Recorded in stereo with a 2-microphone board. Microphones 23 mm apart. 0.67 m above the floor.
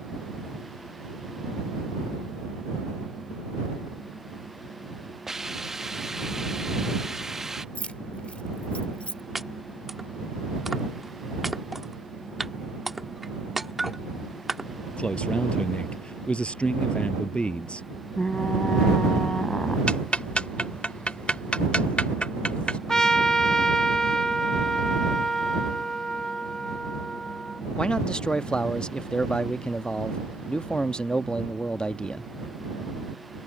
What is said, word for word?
Close round her neck was a string of amber beads. Why not destroy flowers if thereby we can evolve new forms ennobling the world idea?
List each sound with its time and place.
5.3 s a hiss: 20° right (ahead or behind)
7.8 s keys jangling: 65° left (ahead or behind)
9.3 s chopping: 5° right (ahead or behind)
15.0 s a man speaking: 50° left (ahead or behind)
18.2 s frying: 50° left (ahead or behind)
19.9 s ticking: 60° left (ahead or behind)
22.9 s a trumpet: 25° left (ahead or behind)
27.8 s a man speaking: 40° left (ahead or behind)